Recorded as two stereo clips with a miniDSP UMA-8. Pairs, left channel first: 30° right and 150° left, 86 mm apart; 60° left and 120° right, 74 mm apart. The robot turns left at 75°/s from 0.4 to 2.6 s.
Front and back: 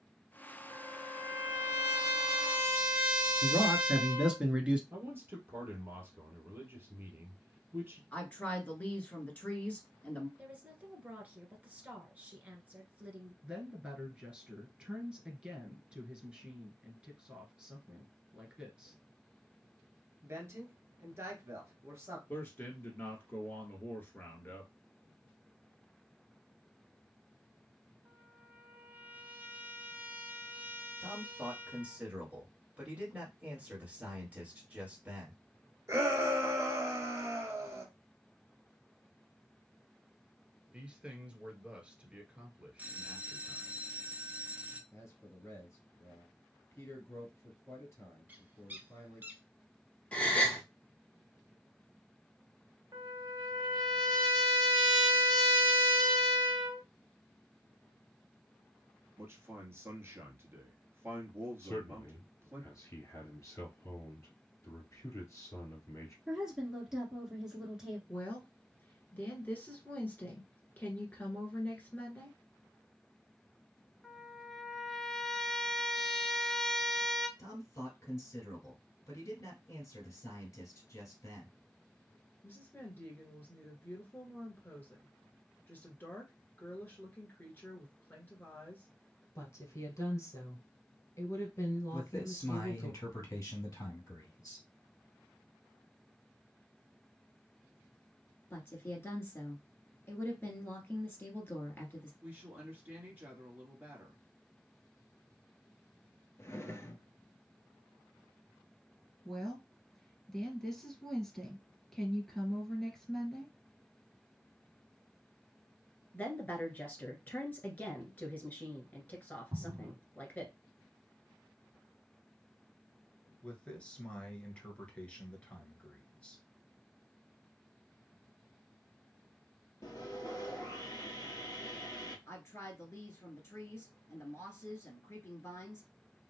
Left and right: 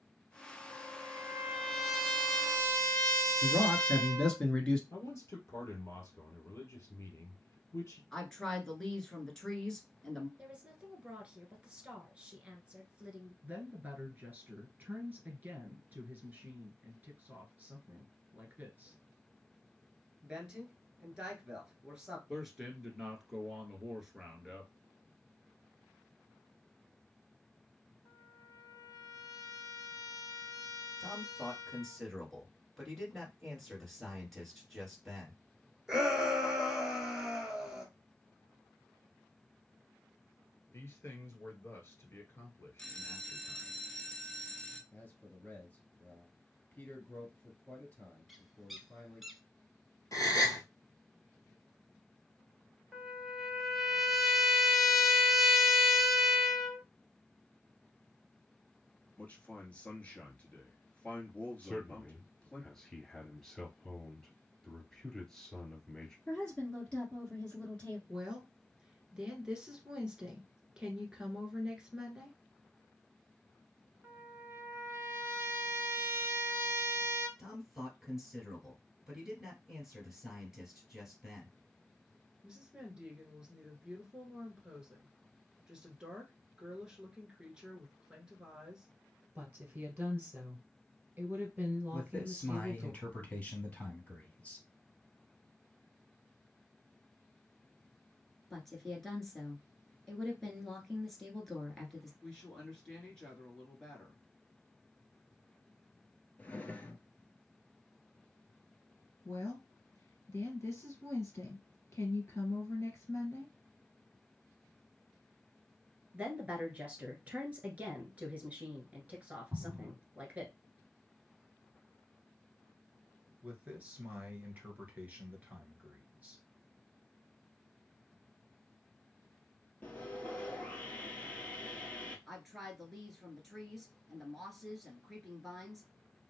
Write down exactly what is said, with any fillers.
rocks having thus been reduced. I once took part in Moscow in a religious meeting, which... I've tried the leaves from the trees, and the... There is nothing abroad here but the stars, she answered, flitting... Then the battered jester turns again to his machine and ticks off something like this. Benton and Dykveld were something. Thurston did not go on the horse roundup. Tom thought considerable, but he did not answer the scientist just then. These things were thus to be accomplished in aftertime. As for the Reds, well, Peter groped for quite a time before he finally... Much fine sunshine today. Fine wolves on the mountain. As he had himself owned, the reputed son of Major... Her husband looked up over his little table. Well, then this is Wednesday. Can you come over next Monday? Tom thought considerable, but he did not answer the scientist just then. Missus Van Degen was neither beautiful nor imposing. Just a dark, girlish-looking creature with plaintive eyes. But if he had done so, it would have been long. With this, my interpretation, the time agrees. But if he had done so, it would have been locking the stable door after this. We shall understand each other a little better. Well, then this is Wednesday. Can you come over next Monday? Then the battered jester turns again to his machine and ticks off something like this. With this, my interpretation, the time agrees. I've tried the leaves from the trees and the mosses and creeping vines,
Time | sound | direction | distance
0.7 | a trumpet | 100° right | 2.0 m
3.4 | a man speaking | 105° left | 1.1 m
4.9 | a man speaking | 95° left | 1.9 m
8.1 | a woman speaking | 10° right | 1.1 m
10.4 | a woman speaking | 170° right | 1.2 m
13.4 | a woman speaking | 145° right | 1.4 m
20.2 | a man speaking | 170° left | 1.7 m
22.3 | a man speaking | 40° right | 1.2 m
28.1 | a trumpet | 85° left | 0.7 m
31.0 | a man speaking | 145° left | 1.7 m
35.9 | a shout | 160° left | 1.7 m
40.7 | a man speaking | 80° left | 1.4 m
42.8 | a bell | 125° left | 0.7 m
44.9 | a man speaking | straight ahead | 2 m
48.3 | a bird | 155° left | 0.7 m
50.1 | a gasp | 40° left | 0.9 m
52.9 | a trumpet | 150° left | 0.7 m
59.2 | a man speaking | 120° left | 1.3 m
61.6 | a man speaking | 20° right | 1.9 m
66.3 | a woman speaking | 85° left | 1.5 m
68.1 | a woman speaking | 60° right | 1.2 m
74.0 | a trumpet | 110° right | 0.5 m
77.4 | a man speaking | 40° right | 1.9 m
82.4 | a woman speaking | 55° right | 1.2 m
89.3 | a woman speaking | 65° right | 1.6 m
91.9 | a man speaking | straight ahead | 2 m
98.5 | a woman speaking | 25° right | 1.4 m
102.2 | a woman speaking | 125° left | 1.5 m
106.4 | a drawer | 5° left | 0.6 m
109.2 | a woman speaking | 50° left | 1.6 m
116.1 | a woman speaking | 75° right | 1.3 m
119.5 | an explosion | straight behind | 1.3 m
123.4 | a man speaking | 90° right | 1.2 m
129.8 | sawing | straight ahead | 1.1 m
132.3 | a woman speaking | 30° right | 1.2 m